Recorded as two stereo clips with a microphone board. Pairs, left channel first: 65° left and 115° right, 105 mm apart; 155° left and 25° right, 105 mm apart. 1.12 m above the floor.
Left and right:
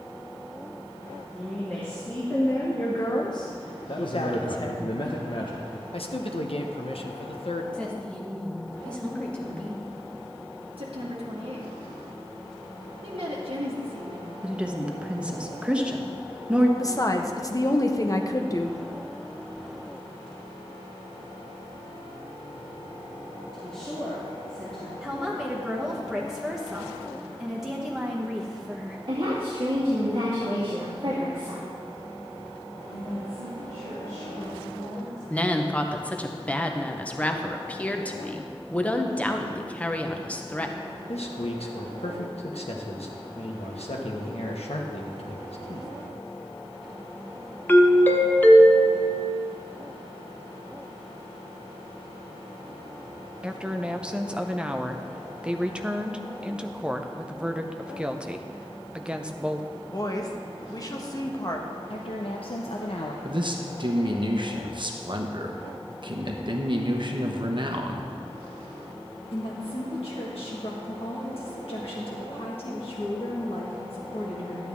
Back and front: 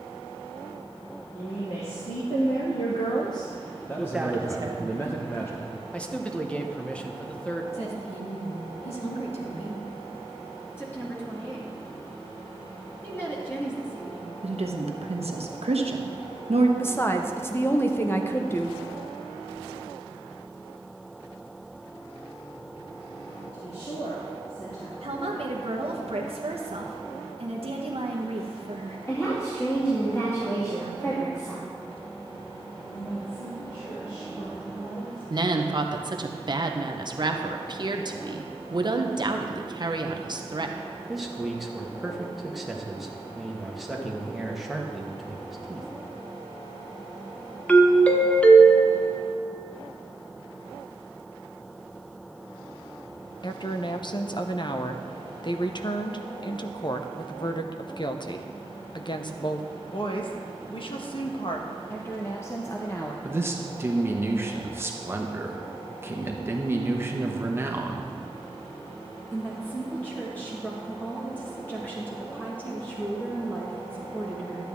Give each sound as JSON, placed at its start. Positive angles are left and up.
{"t": 1.3, "sound": "a woman speaking", "azimuth_deg": 145, "distance_m": 2.0}
{"t": 3.9, "sound": "a man speaking", "azimuth_deg": 90, "distance_m": 0.8}
{"t": 5.9, "sound": "a man speaking", "azimuth_deg": 80, "distance_m": 0.8}
{"t": 7.7, "sound": "a woman speaking", "azimuth_deg": 145, "distance_m": 2.5}
{"t": 10.8, "sound": "a woman speaking", "azimuth_deg": -135, "distance_m": 2.5}
{"t": 14.4, "sound": "a woman speaking", "azimuth_deg": -35, "distance_m": 1.0}
{"t": 16.8, "sound": "a woman speaking", "azimuth_deg": 100, "distance_m": 0.7}
{"t": 23.5, "sound": "a woman speaking", "azimuth_deg": 155, "distance_m": 2.5}
{"t": 25.0, "sound": "a woman speaking", "azimuth_deg": -25, "distance_m": 1.0}
{"t": 29.1, "sound": "a woman speaking", "azimuth_deg": -140, "distance_m": 2.5}
{"t": 32.9, "sound": "a woman speaking", "azimuth_deg": 130, "distance_m": 4.0}
{"t": 35.3, "sound": "a woman speaking", "azimuth_deg": -5, "distance_m": 0.8}
{"t": 41.1, "sound": "a man speaking", "azimuth_deg": 65, "distance_m": 1.3}
{"t": 47.7, "sound": "a doorbell", "azimuth_deg": 100, "distance_m": 0.7}
{"t": 53.4, "sound": "a woman speaking", "azimuth_deg": 170, "distance_m": 0.6}
{"t": 59.9, "sound": "a woman speaking", "azimuth_deg": 120, "distance_m": 1.1}
{"t": 61.9, "sound": "a woman speaking", "azimuth_deg": 90, "distance_m": 0.6}
{"t": 63.2, "sound": "a man speaking", "azimuth_deg": -85, "distance_m": 1.0}
{"t": 69.3, "sound": "a woman speaking", "azimuth_deg": 85, "distance_m": 1.5}